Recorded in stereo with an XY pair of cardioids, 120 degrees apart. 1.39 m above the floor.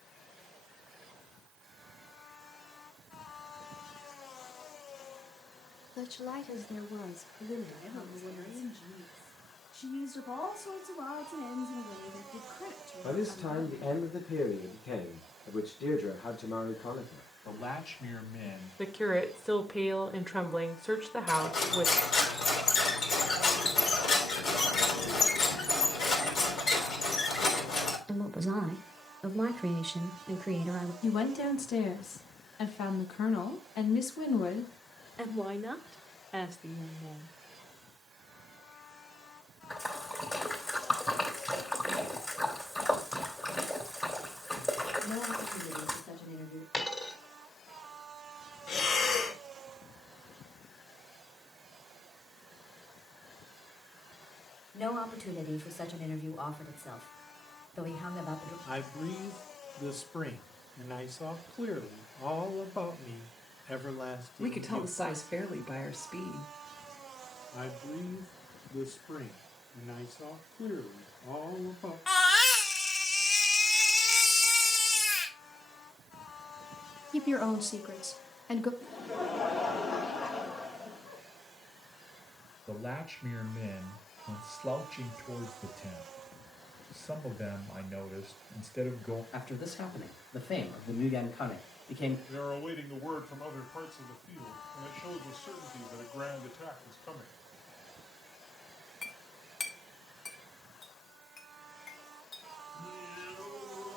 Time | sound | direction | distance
6.0 | a woman speaking | 60° left | 0.7 m
7.7 | a woman speaking | 55° left | 2.5 m
13.0 | a man speaking | 55° left | 1.3 m
17.4 | a man speaking | 60° left | 3 m
18.8 | a woman speaking | 5° left | 1.7 m
21.3 | cutlery clinking | 70° left | 3.5 m
28.1 | a woman speaking | 10° right | 1.2 m
31.0 | a woman speaking | 70° left | 1.7 m
35.2 | a woman speaking | straight ahead | 1.2 m
39.7 | a splash | 20° left | 2.5 m
45.0 | a woman speaking | 65° left | 3.5 m
46.7 | a dropped coin | 25° left | 2.5 m
48.7 | breathing | 65° left | 1.3 m
54.7 | a woman speaking | 20° left | 2.5 m
58.6 | a man speaking | 25° left | 1.5 m
64.4 | a woman speaking | 15° left | 2 m
67.5 | a man speaking | 60° left | 2.5 m
72.1 | a baby crying | 25° left | 1.1 m
77.1 | a woman speaking | 20° left | 1.6 m
78.8 | laughter | 40° left | 2.0 m
82.7 | a man speaking | 5° left | 2.5 m
89.3 | a man speaking | 55° left | 3 m
92.3 | a man speaking | 45° left | 2.5 m
99.0 | a clink | 40° left | 1.5 m
102.7 | singing | 65° left | 3 m